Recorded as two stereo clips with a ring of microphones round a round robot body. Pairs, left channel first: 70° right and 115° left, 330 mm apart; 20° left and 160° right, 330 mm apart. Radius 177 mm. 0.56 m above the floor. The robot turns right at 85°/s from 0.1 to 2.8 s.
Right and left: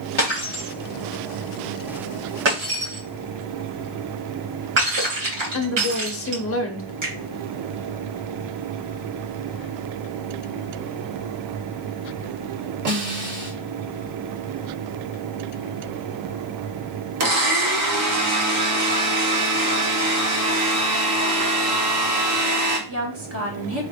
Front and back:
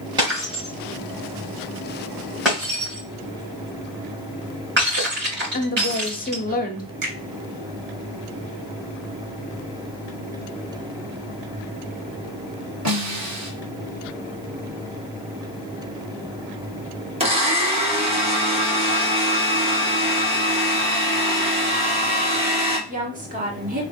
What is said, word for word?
And the boys soon learned. Young Scott and hit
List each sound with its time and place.
0.2 s breaking glass: 80° right, 3 m; by 6.4 s 140° left, 3 m
5.5 s a woman speaking: 35° right, 0.8 m
7.0 s a finger snap: 175° left, 2 m
12.8 s a snare drum: 165° left, 3 m
17.2 s a blender: 135° left, 1.3 m
22.9 s a woman speaking: 145° left, 1.5 m